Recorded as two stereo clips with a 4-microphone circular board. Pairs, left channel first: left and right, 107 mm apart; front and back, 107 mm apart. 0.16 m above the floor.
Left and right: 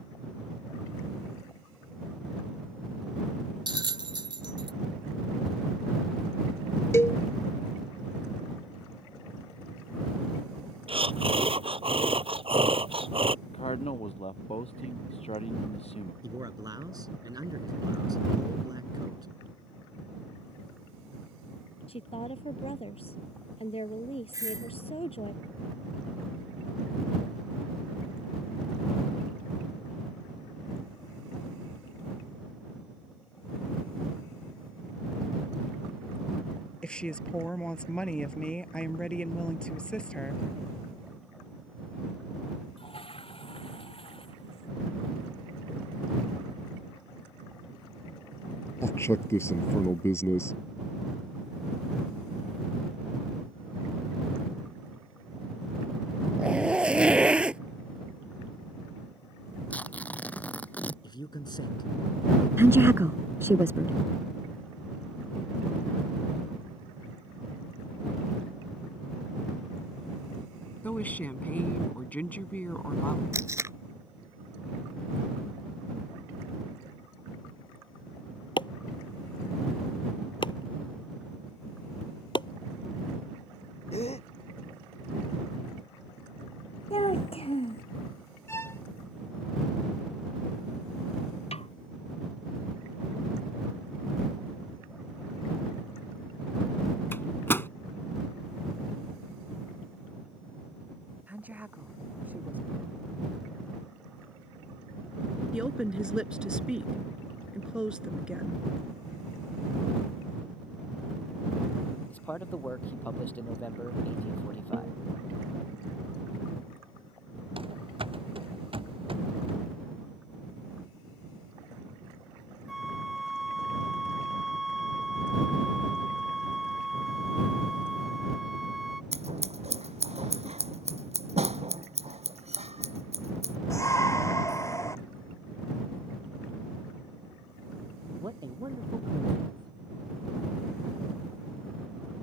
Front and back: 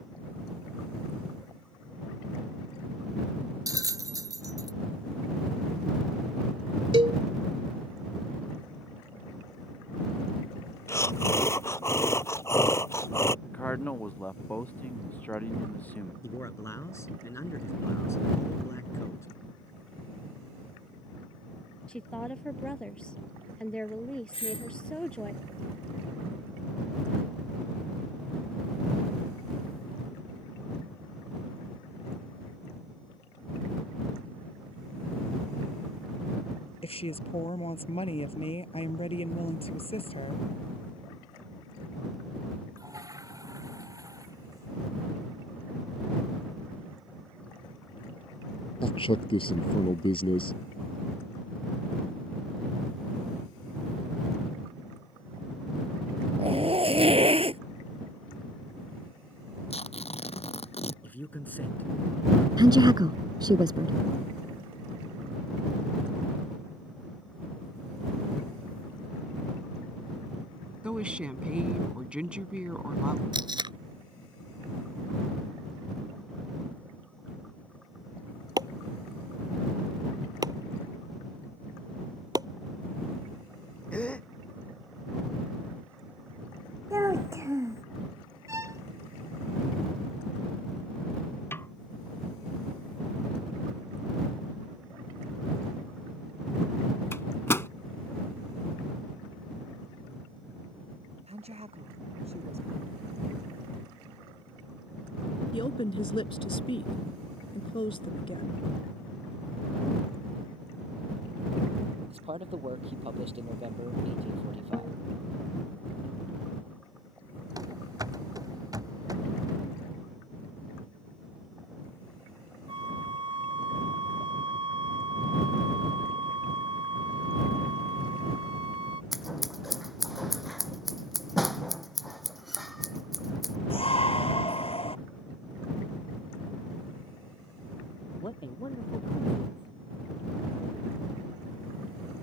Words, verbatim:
Cardinal was left boasting and strutting in the suit. He wore a blouse, and under his blouse, an old black coat. She thought of her brothers, and their release made her so joyful. If she is poor and wants money of me, I am ready and willing to assist her. I'll check this infernal business. If you consent. Panjackle, she whispered. So is champagne, or ginger beer, or lava. She whispered. He opened his lips to speak and closed them again. It's part of the work he published in November eighteen forty-five. What a wonderful coincidence.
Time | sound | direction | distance
3.7 | a bell | 130° right | ?
6.9 | a cowbell | 155° left | ?
10.9 | breathing | 65° right | ?
13.4 | a man speaking | 75° left | ?
16.2 | a man speaking | 55° right | ?
21.9 | a woman speaking | 80° left | ?
24.3 | a doorbell | 35° right | ?
36.8 | a woman speaking | 10° left | ?
42.8 | a toilet flushing | 120° left | ?
48.8 | a man speaking | 25° left | ?
56.4 | a zipper | 170° right | ?
59.7 | tearing paper | 15° left | ?
61.0 | a man speaking | 70° left | ?
62.6 | a woman speaking | 150° right | ?
70.8 | a woman speaking | 125° left | ?
73.3 | tape being pulled | 150° right | ?
78.6 | chopping | 130° left | ?
83.9 | a gasp | 80° left | ?
86.9 | a child speaking | 115° left | ?
88.5 | a violin | 140° left | ?
91.5 | a snare drum | 70° left | ?
97.1 | a microwave | 40° left | ?
101.3 | a woman speaking | 165° right | ?
105.5 | a woman speaking | 10° right | ?
112.1 | a man speaking | 165° left | ?
114.7 | a guitar | 80° right | ?
117.6 | running footsteps | 125° right | ?
122.7 | a flute | straight behind | ?
129.1 | scissors | 90° right | ?
133.7 | a shout | 30° left | ?
138.2 | a man speaking | 40° right | ?